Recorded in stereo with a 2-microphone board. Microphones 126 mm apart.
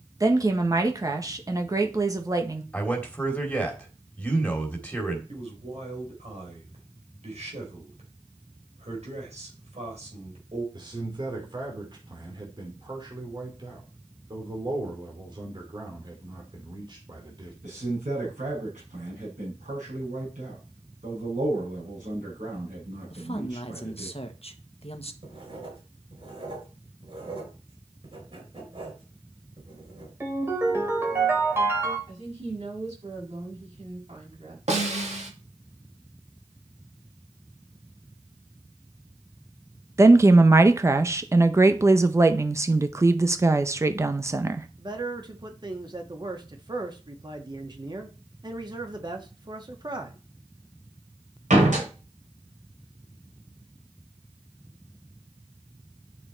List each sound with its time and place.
0.2 s a woman speaking: 25° right (ahead or behind), 1.4 m
2.7 s a man speaking: 10° left (ahead or behind), 3 m
5.3 s a man speaking: 60° right (ahead or behind), 4.5 m
10.7 s a man speaking: 35° right (ahead or behind), 3 m
17.6 s a man speaking: 85° right, 8 m
23.1 s a woman speaking: 50° left (ahead or behind), 1.4 m
25.2 s writing: 50° right (ahead or behind), 5.5 m
30.2 s a ringtone: 20° right (ahead or behind), 3.5 m
32.1 s a woman speaking: 60° right (ahead or behind), 7 m
34.7 s a snare drum: 60° right (ahead or behind), 2.5 m
40.0 s a woman speaking: 20° right (ahead or behind), 0.7 m
44.8 s a man speaking: 35° right (ahead or behind), 1.9 m
51.5 s a door slam: 75° right (ahead or behind), 4 m